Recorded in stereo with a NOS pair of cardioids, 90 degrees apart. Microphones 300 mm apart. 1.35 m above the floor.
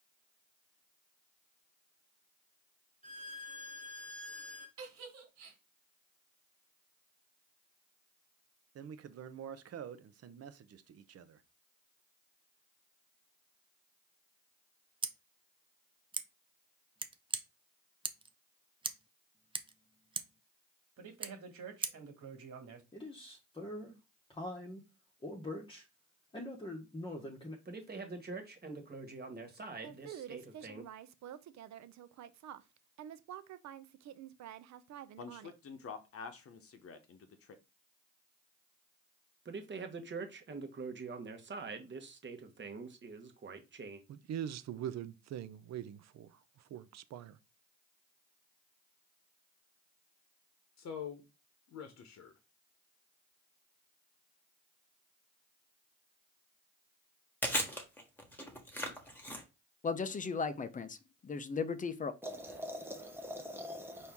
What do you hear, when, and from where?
3.0 s a violin: 25° right, 1.4 m
4.8 s a giggle: 65° right, 2.0 m
8.8 s a man speaking: 55° right, 0.7 m
15.0 s scissors: 15° right, 0.5 m
21.0 s a man speaking: 60° right, 1.9 m
22.9 s a man speaking: 15° left, 1.0 m
27.6 s a man speaking: 35° right, 1.6 m
29.8 s a woman speaking: 70° right, 0.6 m
35.2 s a man speaking: 50° left, 0.8 m
39.5 s a man speaking: 40° right, 1.1 m
44.1 s a man speaking: 60° right, 0.6 m
50.8 s a man speaking: 60° left, 0.9 m
57.4 s chewing: 5° left, 1.4 m
59.8 s a man speaking: 25° left, 0.6 m
62.2 s boiling: 5° right, 0.9 m